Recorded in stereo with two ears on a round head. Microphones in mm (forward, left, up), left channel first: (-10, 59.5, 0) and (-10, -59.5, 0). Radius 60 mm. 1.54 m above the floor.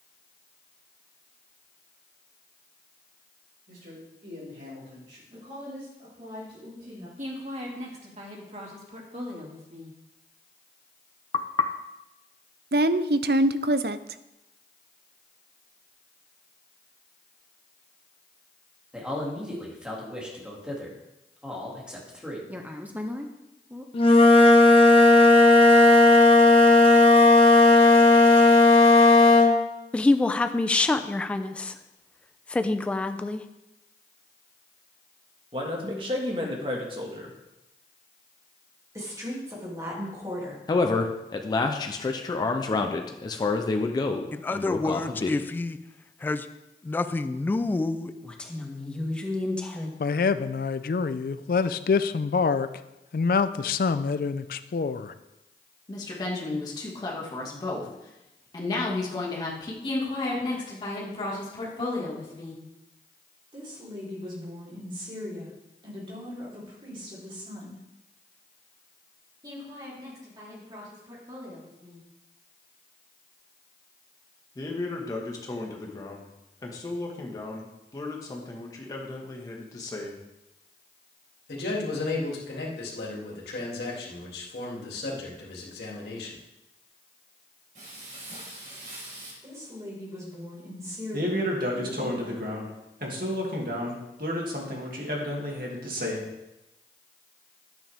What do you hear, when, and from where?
3.7 s a man speaking: 70° right (ahead or behind), 5 m
5.3 s a woman speaking: 40° right (ahead or behind), 4 m
7.2 s a woman speaking: 50° right (ahead or behind), 2.5 m
11.3 s knocking: 30° left (ahead or behind), 0.6 m
12.7 s a woman speaking: 75° right (ahead or behind), 0.6 m
18.9 s a man speaking: 5° right (ahead or behind), 2.5 m
22.5 s a woman speaking: 10° right (ahead or behind), 0.7 m
23.9 s a flute: 40° left (ahead or behind), 1.2 m
29.9 s a woman speaking: 10° left (ahead or behind), 0.5 m
35.5 s a man speaking: 35° right (ahead or behind), 2.0 m
39.0 s a woman speaking: 20° right (ahead or behind), 3 m
40.7 s a man speaking: 30° left (ahead or behind), 0.7 m
44.3 s a man speaking: 15° left (ahead or behind), 0.5 m
48.2 s a woman speaking: 10° left (ahead or behind), 1.7 m
50.0 s a man speaking: 70° left (ahead or behind), 0.6 m
55.9 s a woman speaking: 25° left (ahead or behind), 2 m
59.8 s a woman speaking: 35° left (ahead or behind), 4.5 m
63.5 s a woman speaking: 35° right (ahead or behind), 4 m
69.4 s a woman speaking: 30° right (ahead or behind), 4 m
74.5 s a man speaking: 25° left (ahead or behind), 1.7 m
81.5 s a man speaking: 90° left, 3 m
87.8 s frying: 55° right (ahead or behind), 5 m
89.4 s a woman speaking: 25° right (ahead or behind), 5 m
91.1 s a man speaking: 65° right (ahead or behind), 2.5 m